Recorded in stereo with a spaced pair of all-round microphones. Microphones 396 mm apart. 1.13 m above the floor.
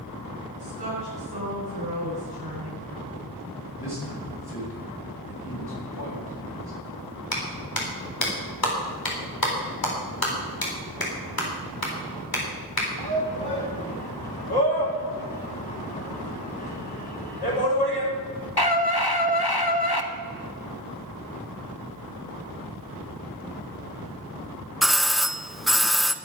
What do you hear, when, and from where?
0.6 s a woman speaking: 80° right, 5.5 m
3.8 s a man speaking: 70° left (ahead or behind), 7.5 m
7.3 s a clap: 60° left (ahead or behind), 3.5 m
13.0 s a shout: 70° left (ahead or behind), 4 m
18.6 s a scream: 70° left (ahead or behind), 1.4 m
24.8 s a doorbell: centre (ahead or behind), 0.5 m